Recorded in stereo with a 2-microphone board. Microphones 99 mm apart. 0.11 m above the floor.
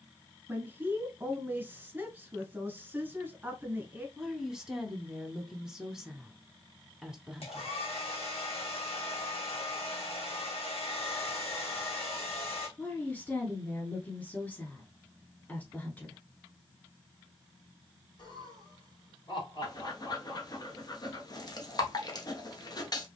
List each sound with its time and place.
0.5 s a woman speaking: 20° right (ahead or behind), 1.4 m
4.2 s a woman speaking: 5° right (ahead or behind), 1.2 m
7.4 s a hair dryer: 80° left, 2 m
12.8 s a woman speaking: 15° left (ahead or behind), 1.4 m
18.2 s laughter: 45° left (ahead or behind), 3 m
19.6 s breathing: 40° left (ahead or behind), 1.1 m